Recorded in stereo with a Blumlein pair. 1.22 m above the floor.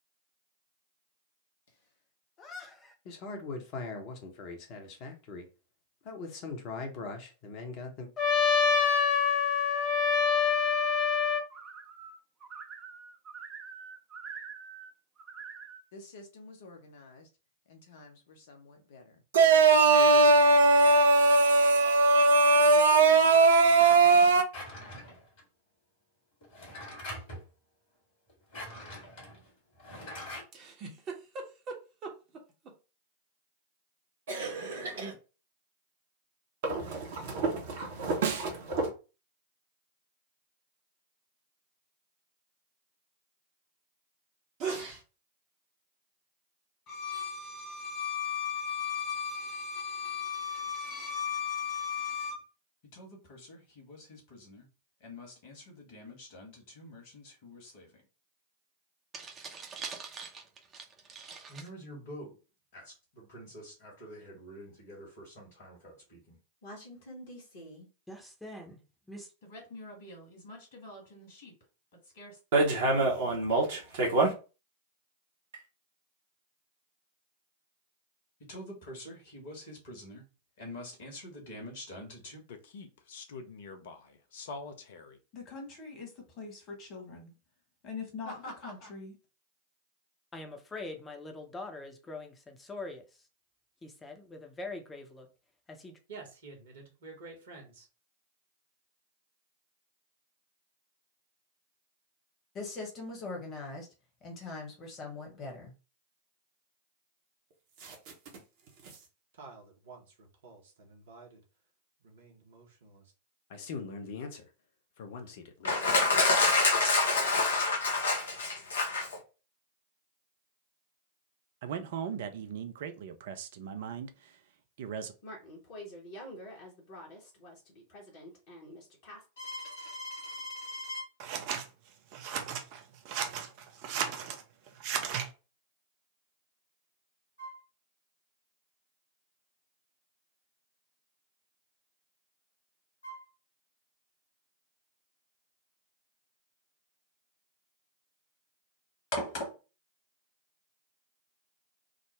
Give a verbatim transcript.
His hardwood fire wasn't very satisfactory, but with some dry brush, the men got them The system was organized, and times were somewhat better. He told the purser he was his prisoner and must answer the damage done to two merchants who were slaving. "Where is your boat?" asked the princess after they had ridden together for some time without speaking. "Washington, D C Just then, Miss The red mirabile is much developed in the sheep, but scarce... Sledgehammer on mulch. Take one. He told the purser he was his prisoner and must answer the damage done to two... The keep stood nearby, solitary. "The country is the place for children, and if not the country..." "I am afraid my little daughter is growing censorious," he said with a very grave look as he... "Yes," he admitted, "we're great friends." The system was organized, and times were somewhat better. Child at once repulsed and invited, remained motionless. I soon learned the answer, for one seat at least. I went home that evening greatly oppressed in my mind, irresolute. Martin Poyser the Younger, as the broadest, was to be president, and Mister Cast...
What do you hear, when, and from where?
1.7 s laughter: 60° left, 1.1 m; by 3.0 s 10° left, 0.9 m
3.0 s a man speaking: 45° left, 1.0 m
8.2 s a trumpet: 30° left, 1.1 m
11.5 s a bird: 25° right, 0.6 m
15.9 s a woman speaking: 55° left, 0.9 m
19.3 s a shout: 65° right, 0.6 m
24.5 s a drawer: 50° left, 1.6 m
30.5 s a giggle: 30° right, 0.9 m
34.3 s a cough: 60° right, 1.2 m
36.6 s breathing: 55° right, 0.9 m
38.2 s a snare drum: 60° right, 0.5 m
44.6 s a sneeze: 40° right, 0.9 m
46.9 s a violin: 35° left, 1.3 m
52.8 s a man speaking: 50° left, 1.5 m
59.1 s keys jangling: 25° right, 0.7 m
61.5 s a man speaking: 55° left, 1.6 m
66.6 s a woman speaking: 60° left, 1.4 m
68.1 s a woman speaking: 5° left, 0.8 m
69.4 s a woman speaking: 60° left, 1.9 m
72.5 s hammering: 55° right, 1.0 m
75.5 s tapping: 65° right, 1.1 m
78.4 s a man speaking: 55° left, 1.5 m
82.5 s a man speaking: 60° left, 0.7 m
85.3 s a woman speaking: 40° left, 1.4 m
88.2 s laughter: 45° left, 1.6 m
90.3 s a woman speaking: 15° left, 0.7 m
96.1 s a man speaking: 65° right, 1.4 m
102.5 s a woman speaking: 30° left, 1.2 m
107.5 s tape being pulled: 50° right, 0.9 m
109.3 s a man speaking: 60° right, 1.1 m
113.5 s a man speaking: 50° left, 0.8 m
115.7 s crushing: 65° left, 0.7 m
121.6 s a man speaking: 55° right, 0.5 m
125.2 s a woman speaking: 50° left, 1.2 m
129.4 s a violin: 65° left, 1.2 m
131.2 s scissors: 45° right, 0.5 m
137.4 s a flute: 70° left, 1.3 m
143.0 s a flute: 70° left, 0.5 m
149.1 s a crack: 50° left, 1.5 m